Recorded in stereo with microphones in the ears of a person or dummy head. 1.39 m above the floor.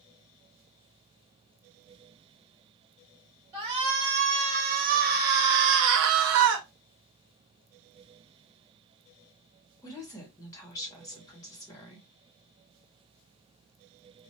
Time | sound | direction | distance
3.5 | a shout | 30° right (ahead or behind) | 1.9 m
9.8 | a woman speaking | 20° left (ahead or behind) | 1.5 m